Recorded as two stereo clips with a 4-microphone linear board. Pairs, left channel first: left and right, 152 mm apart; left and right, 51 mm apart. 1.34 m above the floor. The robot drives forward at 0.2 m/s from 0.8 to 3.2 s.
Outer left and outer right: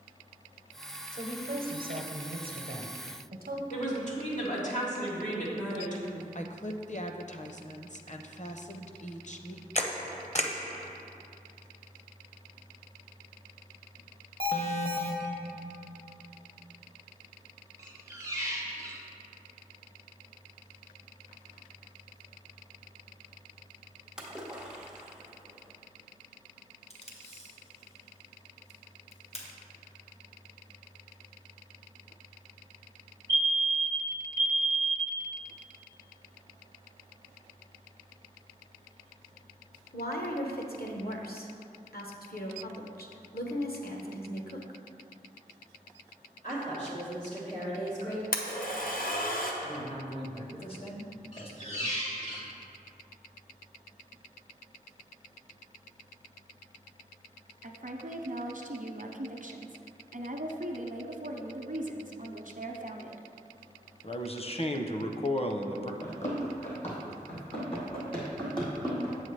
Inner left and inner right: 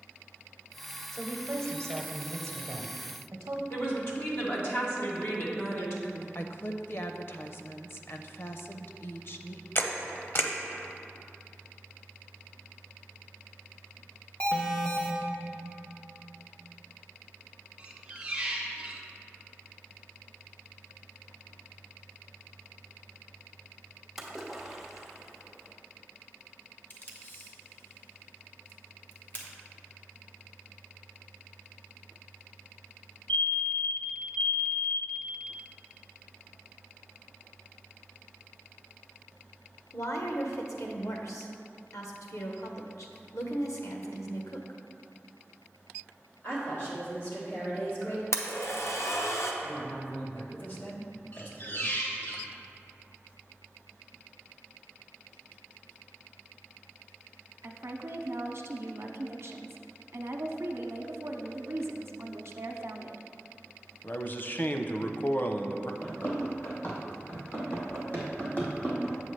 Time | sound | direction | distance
1.1 | a woman speaking | 65° right (ahead or behind) | 0.9 m
3.7 | a woman speaking | 55° left (ahead or behind) | 1.8 m
6.3 | a woman speaking | 50° left (ahead or behind) | 0.5 m
9.8 | a camera shutter | 45° left (ahead or behind) | 0.7 m
14.4 | an alarm | 40° left (ahead or behind) | 1.3 m
17.8 | a squeak | 20° right (ahead or behind) | 0.9 m
24.2 | a splash | 5° right (ahead or behind) | 0.9 m
26.9 | tape being pulled | 45° left (ahead or behind) | 1.0 m
33.3 | a fire alarm | 15° left (ahead or behind) | 1.2 m
39.9 | a woman speaking | 85° left | 1.0 m
46.4 | a woman speaking | 50° left (ahead or behind) | 2.5 m
48.3 | a blender | 65° left (ahead or behind) | 0.7 m
49.6 | a man speaking | 40° left (ahead or behind) | 1.3 m
51.3 | a squeak | 50° left (ahead or behind) | 1.4 m
57.6 | a woman speaking | 60° right (ahead or behind) | 0.7 m
64.0 | a man speaking | 40° left (ahead or behind) | 0.5 m
66.0 | running footsteps | 50° left (ahead or behind) | 2 m